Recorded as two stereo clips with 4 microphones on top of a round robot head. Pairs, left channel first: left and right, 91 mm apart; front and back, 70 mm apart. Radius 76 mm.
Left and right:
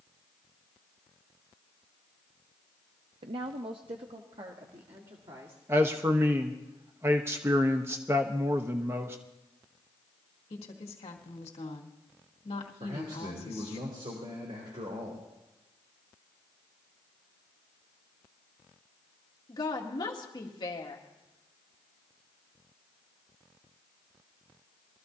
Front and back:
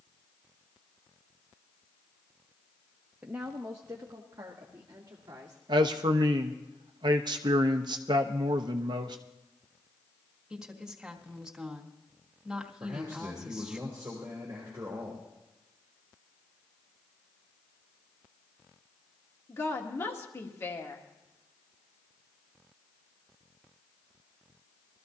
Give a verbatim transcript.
But now the most difficult part of the enterprise. As for me, I experienced that more than most. He took his cap and was gone, not heeding Perhaps then he Alice's was not so mad after all. God must be fair.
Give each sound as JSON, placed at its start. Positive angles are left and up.
{"t": 3.2, "sound": "a woman speaking", "azimuth_deg": -110, "distance_m": 0.5}
{"t": 5.7, "sound": "a man speaking", "azimuth_deg": -160, "distance_m": 0.9}
{"t": 10.5, "sound": "a woman speaking", "azimuth_deg": 100, "distance_m": 2.0}
{"t": 12.8, "sound": "a man speaking", "azimuth_deg": -115, "distance_m": 3.0}
{"t": 19.5, "sound": "a woman speaking", "azimuth_deg": 50, "distance_m": 1.9}